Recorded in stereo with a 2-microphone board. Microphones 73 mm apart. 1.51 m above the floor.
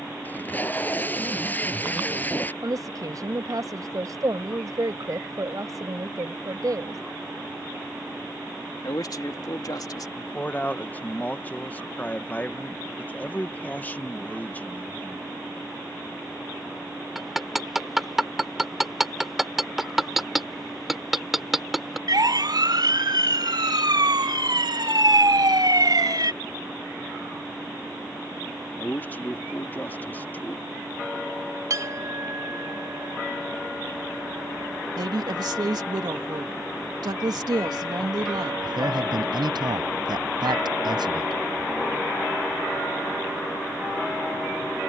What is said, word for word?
On this occasion, the passage, though stormy, was very quick, for it lasted only thirty-four days. I wish to do full justice. Poured out a tumultuous cry, vibrant with every passion raging in him. I wish to do full justice to Lady of Islay's widowhood, Douglas Dale's lonely life. If there had been any time, that fact answered it.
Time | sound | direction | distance
0.2 | tape being pulled | 25° left (ahead or behind) | ?
2.6 | a woman speaking | 55° right (ahead or behind) | ?
8.8 | a man speaking | 65° left (ahead or behind) | ?
10.2 | a man speaking | 25° left (ahead or behind) | ?
17.1 | hammering | 5° right (ahead or behind) | ?
22.1 | a siren | 70° right (ahead or behind) | ?
28.8 | a man speaking | 30° left (ahead or behind) | ?
31.7 | a clink | 50° right (ahead or behind) | ?
35.0 | a woman speaking | 75° right (ahead or behind) | ?
38.6 | a man speaking | 85° right | ?